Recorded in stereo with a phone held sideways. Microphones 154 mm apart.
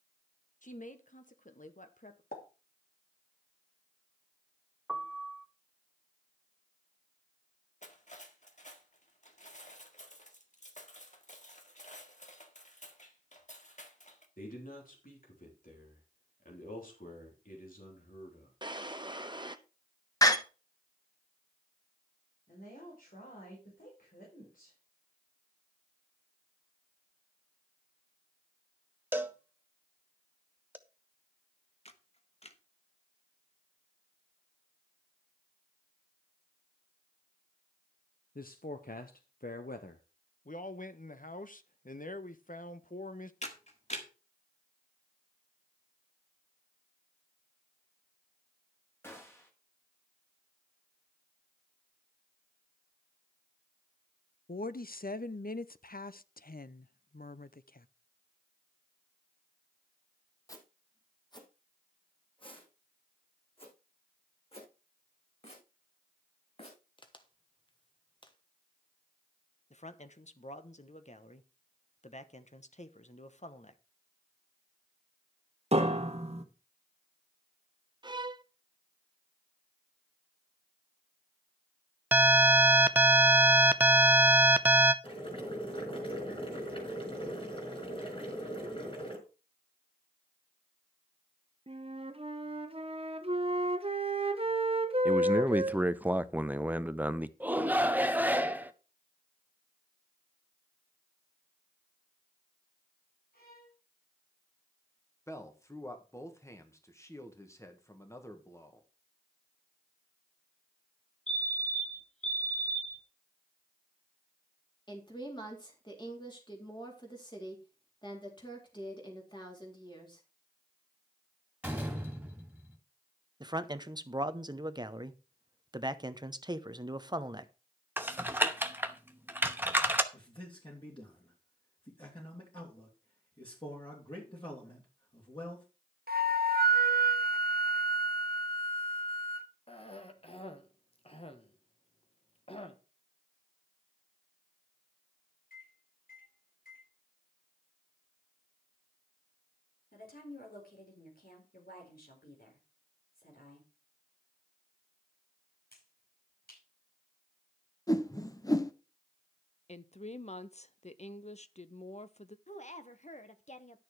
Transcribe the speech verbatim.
She made consequently what prep... They did not speak of it there, and elsewhere it is unheard of. And they all tried, but they couldn't. This forecast fair weather. We all went in the house, and there we found poor Miss... Forty-seven minutes past ten, murmured the captain. The front entrance broadens into a gallery. The back entrance tapers into a funnel neck. It was nearly three o'clock when they landed on the... Bell threw up both hands to shield his head from another blow. In three months, the English did more for the city than the Turk did in a thousand years. The front entrance broadens into a gallery. The back entrance tapers into a funnel neck. If this can be done, the economic outlook is for a great development of wealth. By the time you are located in your camp, your wagon shall be there, said I. In three months, the English did more for the... Who ever heard of getting a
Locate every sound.
0.6 s a woman speaking: 55° left (ahead or behind), 1.3 m
2.3 s a pop: 75° left (ahead or behind), 3 m
4.9 s a piano: 10° right (ahead or behind), 0.6 m
7.8 s cutlery clinking: 50° left (ahead or behind), 1.6 m
14.4 s a man speaking: 65° left (ahead or behind), 3.5 m
18.6 s a drawer: 30° right (ahead or behind), 0.8 m
20.2 s a door slam: 25° left (ahead or behind), 1.1 m
22.5 s a woman speaking: 70° left (ahead or behind), 5 m
29.1 s a cowbell: 15° right (ahead or behind), 0.8 m
31.9 s a camera shutter: 45° left (ahead or behind), 1.0 m
38.4 s a man speaking: 70° left (ahead or behind), 0.8 m
40.5 s a man speaking: 60° left (ahead or behind), 0.8 m
43.4 s a camera shutter: 45° left (ahead or behind), 1.8 m
49.0 s a gunshot: 15° left (ahead or behind), 2 m
54.5 s a woman speaking: 75° left (ahead or behind), 0.6 m
60.5 s footsteps: 20° left (ahead or behind), 2 m; by 66.8 s 45° left (ahead or behind), 5.5 m
67.0 s a crack: 30° left (ahead or behind), 1.3 m
69.7 s a man speaking: 50° left (ahead or behind), 0.9 m
75.7 s a piano: 45° right (ahead or behind), 1.1 m
78.0 s a violin: 30° right (ahead or behind), 0.5 m
82.1 s an alarm: 10° right (ahead or behind), 0.7 m
85.0 s boiling: 35° left (ahead or behind), 4.5 m
91.7 s a flute: 40° right (ahead or behind), 0.9 m
95.0 s a man speaking: 10° right (ahead or behind), 0.6 m
97.4 s a shout: 10° right (ahead or behind), 0.9 m
103.3 s a violin: 90° left, 9.5 m
105.3 s a man speaking: 20° left (ahead or behind), 1.5 m
111.3 s a fire alarm: 50° left (ahead or behind), 1.5 m
114.9 s a woman speaking: 30° left (ahead or behind), 3.5 m
121.6 s a door slam: 10° right (ahead or behind), 2.5 m
123.4 s a man speaking: 25° right (ahead or behind), 0.8 m
128.0 s typing on a keyboard: 15° right (ahead or behind), 0.9 m
130.1 s a man speaking: 35° left (ahead or behind), 2.5 m
136.1 s a flute: 80° right, 1.0 m
139.7 s a cough: 40° left (ahead or behind), 1.3 m
145.5 s a microwave: 75° left (ahead or behind), 5.5 m
149.9 s a woman speaking: 75° left (ahead or behind), 4.5 m
155.7 s a finger snap: 85° left, 8.5 m
157.9 s a whoosh: 25° left (ahead or behind), 0.7 m
159.7 s a woman speaking: 45° left (ahead or behind), 0.7 m
162.5 s a woman speaking: 50° left (ahead or behind), 1.0 m